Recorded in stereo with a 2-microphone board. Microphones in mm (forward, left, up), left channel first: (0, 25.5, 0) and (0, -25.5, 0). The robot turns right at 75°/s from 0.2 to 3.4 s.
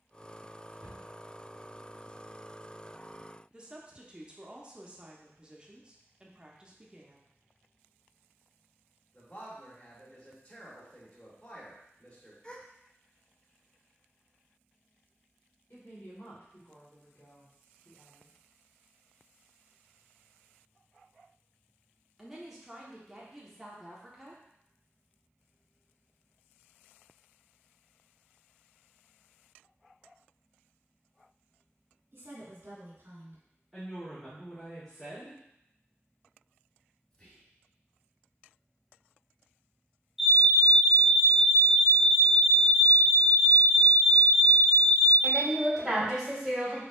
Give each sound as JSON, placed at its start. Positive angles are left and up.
{"t": 0.8, "sound": "a cupboard door", "side_deg": -45, "distance_m": 2.0}
{"t": 3.5, "sound": "a woman speaking", "side_deg": -20, "distance_m": 0.7}
{"t": 9.1, "sound": "a man speaking", "side_deg": 30, "distance_m": 1.7}
{"t": 12.4, "sound": "a gasp", "side_deg": 20, "distance_m": 0.5}
{"t": 15.7, "sound": "a woman speaking", "side_deg": 55, "distance_m": 1.9}
{"t": 22.2, "sound": "a woman speaking", "side_deg": 0, "distance_m": 0.8}
{"t": 32.1, "sound": "a woman speaking", "side_deg": -60, "distance_m": 2.0}
{"t": 33.7, "sound": "a woman speaking", "side_deg": 10, "distance_m": 1.9}
{"t": 37.1, "sound": "whispering", "side_deg": 20, "distance_m": 1.2}
{"t": 40.2, "sound": "a fire alarm", "side_deg": -5, "distance_m": 2.0}
{"t": 45.2, "sound": "a woman speaking", "side_deg": -10, "distance_m": 2.5}